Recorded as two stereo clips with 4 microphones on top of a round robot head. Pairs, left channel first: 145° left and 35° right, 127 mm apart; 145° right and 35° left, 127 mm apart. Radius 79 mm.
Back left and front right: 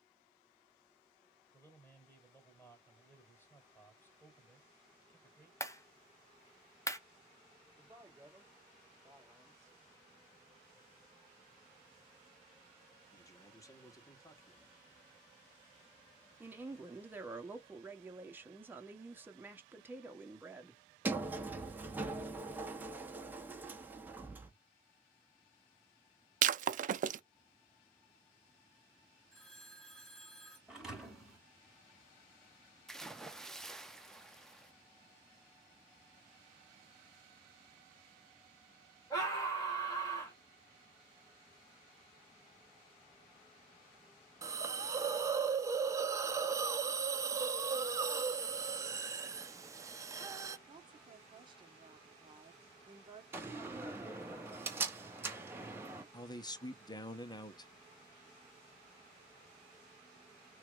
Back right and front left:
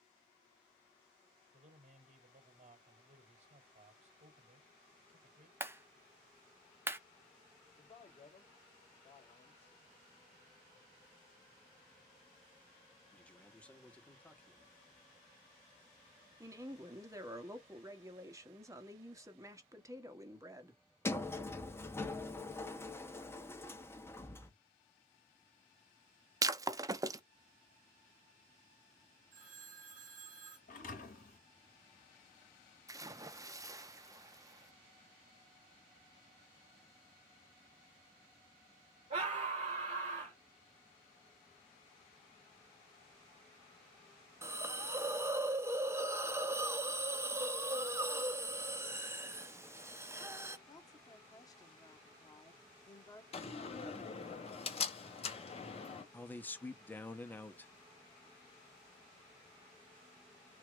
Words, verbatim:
The little man gave a double knock on the lid of his snuff box, opened it, took a drink. Goodbye, Governor. Bye, Hans. Major Anderson was a Kentuckian. In England, there are local regulations on the use of mashed potato in bread. How they sweep down and out.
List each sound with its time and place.
1.5 s a man speaking: 70° left, 3 m
5.6 s a clap: 95° left, 0.9 m
7.8 s a man speaking: 110° right, 2.5 m
13.1 s a man speaking: 150° left, 1.3 m
16.4 s a woman speaking: 15° left, 1.1 m
21.1 s a sliding door: 95° right, 1.2 m
26.4 s breaking glass: 25° right, 0.6 m
29.3 s a phone ringing: 55° left, 3 m
30.7 s a thud: 125° right, 2.5 m
32.9 s a splash: 60° left, 0.8 m
39.1 s a scream: 80° left, 1.9 m
44.4 s a hiss: 5° right, 0.8 m
50.7 s a woman speaking: 85° right, 1.3 m
53.3 s a door slam: 110° right, 1.5 m
56.1 s a man speaking: 150° left, 0.8 m